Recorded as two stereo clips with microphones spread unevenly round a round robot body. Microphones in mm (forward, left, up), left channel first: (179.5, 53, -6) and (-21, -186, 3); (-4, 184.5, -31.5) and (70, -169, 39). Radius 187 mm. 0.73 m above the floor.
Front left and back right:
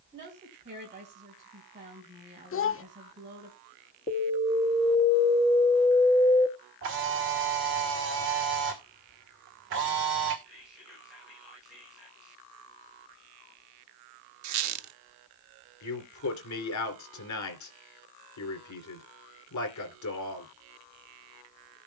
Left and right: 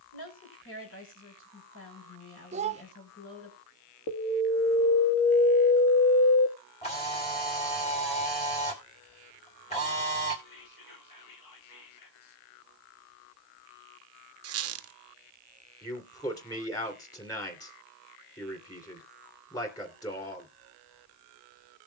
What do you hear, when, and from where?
0.1 s a woman speaking: 160° left, 4 m
2.5 s a child speaking: 5° right, 0.5 m
4.1 s an alarm: 110° left, 1.3 m
6.8 s a camera shutter: 170° left, 2.5 m
10.4 s whispering: 105° left, 2 m
14.4 s a squeak: 115° right, 0.7 m
15.8 s a man speaking: 25° left, 2.5 m